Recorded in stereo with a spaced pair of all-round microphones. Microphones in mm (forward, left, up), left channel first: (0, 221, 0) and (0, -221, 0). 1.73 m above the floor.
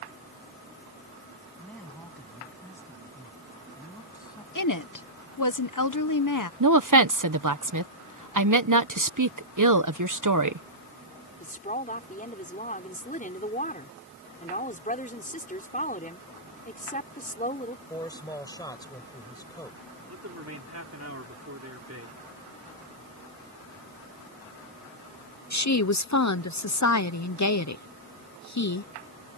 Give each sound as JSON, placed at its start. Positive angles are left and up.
{"t": 1.6, "sound": "a man speaking", "side_deg": 0}
{"t": 4.5, "sound": "a woman speaking", "side_deg": 50}
{"t": 6.6, "sound": "a woman speaking", "side_deg": -50}
{"t": 11.4, "sound": "a woman speaking", "side_deg": 20}
{"t": 17.9, "sound": "a man speaking", "side_deg": 10}
{"t": 20.1, "sound": "a man speaking", "side_deg": -40}
{"t": 25.5, "sound": "a woman speaking", "side_deg": 40}